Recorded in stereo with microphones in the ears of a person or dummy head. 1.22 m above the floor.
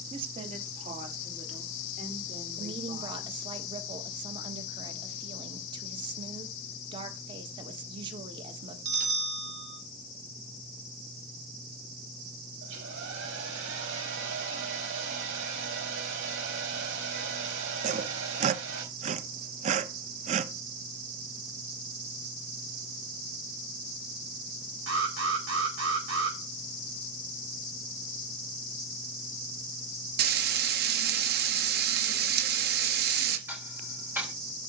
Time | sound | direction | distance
0.1 | a woman speaking | 35° right (ahead or behind) | 1.8 m
2.6 | a woman speaking | 30° right (ahead or behind) | 1.6 m
8.8 | a bell | 60° right (ahead or behind) | 4.5 m
12.6 | a hair dryer | 75° right (ahead or behind) | 4.5 m
17.8 | sawing | 40° right (ahead or behind) | 0.8 m
24.9 | an alarm | 80° right | 4 m
30.2 | frying | 60° right (ahead or behind) | 1.5 m
33.5 | ticking | 10° right (ahead or behind) | 3 m